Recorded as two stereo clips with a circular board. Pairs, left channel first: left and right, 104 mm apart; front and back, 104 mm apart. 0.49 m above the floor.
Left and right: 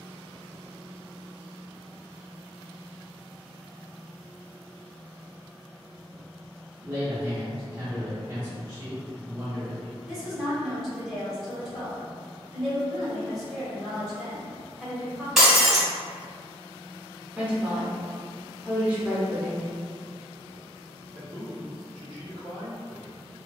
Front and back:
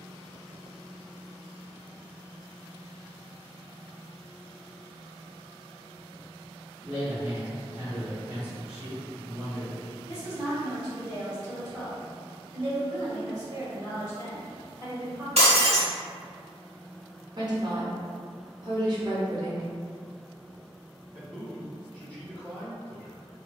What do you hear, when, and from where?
6.8 s a man speaking: 130° right, 0.8 m
10.1 s a woman speaking: 175° left, 1.4 m
15.4 s breaking glass: 175° right, 0.8 m
17.4 s a woman speaking: 160° right, 1.0 m
21.1 s a man speaking: 70° right, 1.4 m